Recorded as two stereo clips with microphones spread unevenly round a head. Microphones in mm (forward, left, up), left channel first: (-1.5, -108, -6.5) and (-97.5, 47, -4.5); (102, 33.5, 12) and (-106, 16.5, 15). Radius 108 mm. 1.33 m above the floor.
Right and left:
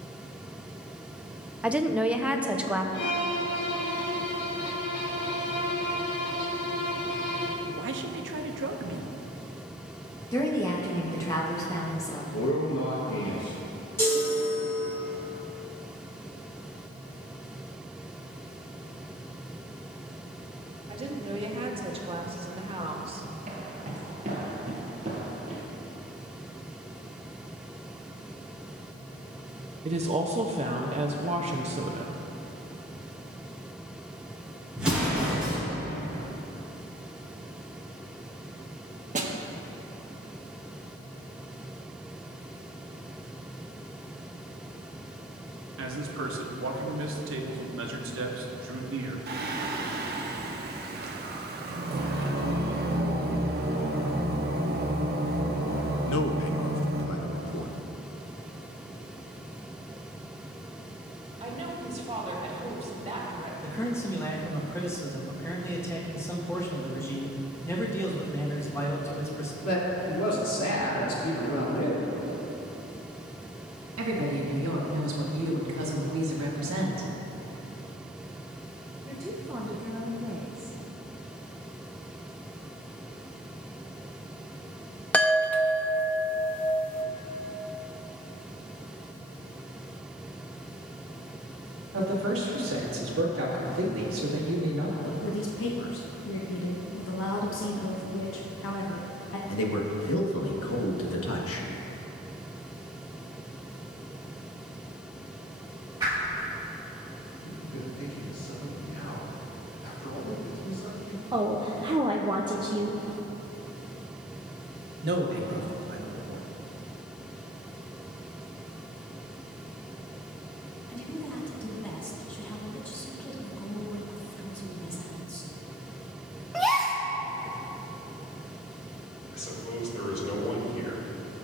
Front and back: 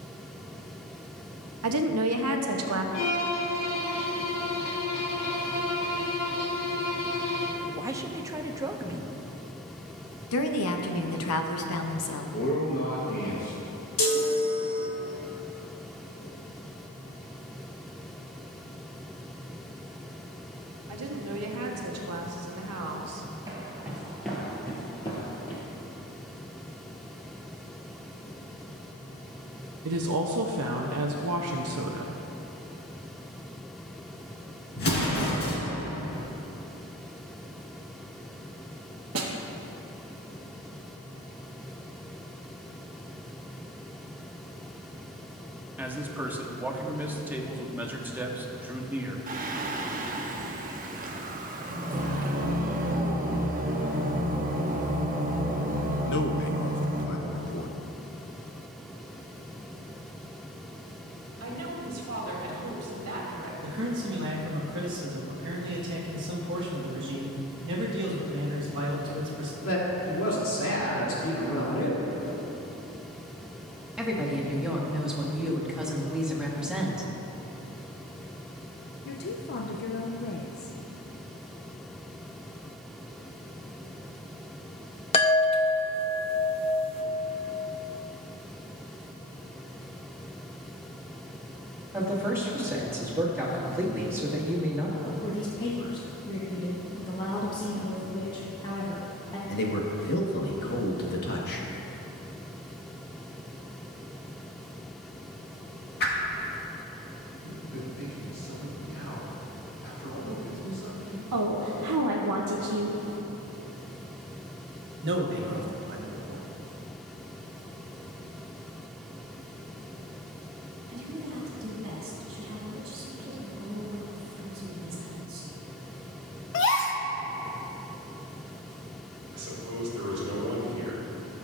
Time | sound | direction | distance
1.6 | a woman speaking | 155° right | 0.8 m
2.9 | a violin | 15° right | 1.4 m
7.6 | a man speaking | 110° left | 0.7 m
10.3 | a woman speaking | 20° left | 0.9 m
12.3 | a man speaking | 50° right | 1.1 m
14.0 | a chime | 20° left | 1.9 m
20.9 | a woman speaking | straight behind | 1.3 m
23.5 | footsteps | 120° left | 1.6 m
29.9 | a woman speaking | 175° left | 0.7 m
34.8 | an explosion | 35° left | 2.5 m
39.1 | a snare drum | 170° left | 1.2 m
45.8 | a man speaking | 105° left | 1.0 m
49.3 | singing | 140° left | 0.8 m
56.1 | a man speaking | 40° right | 0.7 m
61.4 | a woman speaking | straight behind | 1.7 m
63.6 | a man speaking | 135° right | 1.4 m
69.6 | a man speaking | 30° right | 3 m
74.0 | a woman speaking | 100° left | 1.6 m
79.0 | a woman speaking | 45° left | 0.5 m
85.1 | a chime | 15° left | 0.7 m
91.9 | a man speaking | 105° left | 1.9 m
95.0 | a woman speaking | 65° right | 0.9 m
99.5 | a man speaking | 45° right | 1.4 m
106.0 | a whoosh | 50° left | 1.7 m
107.4 | a man speaking | 45° right | 2.5 m
111.3 | a woman speaking | 170° right | 0.7 m
115.0 | a man speaking | 150° left | 1.5 m
120.9 | a woman speaking | 140° right | 3 m
126.5 | a gasp | 30° left | 0.6 m
129.3 | a man speaking | 110° right | 3.5 m